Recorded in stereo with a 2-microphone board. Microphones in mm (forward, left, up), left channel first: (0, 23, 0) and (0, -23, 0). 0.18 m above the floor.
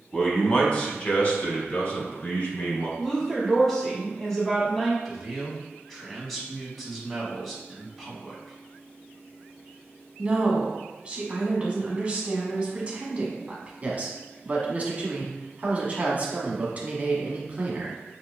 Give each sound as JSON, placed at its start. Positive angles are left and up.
{"t": 0.1, "sound": "a man speaking", "side_deg": 20, "distance_m": 1.1}
{"t": 3.0, "sound": "a woman speaking", "side_deg": 10, "distance_m": 1.0}
{"t": 5.0, "sound": "a man speaking", "side_deg": 5, "distance_m": 1.2}
{"t": 10.2, "sound": "a woman speaking", "side_deg": -30, "distance_m": 1.2}
{"t": 13.8, "sound": "a man speaking", "side_deg": -35, "distance_m": 1.1}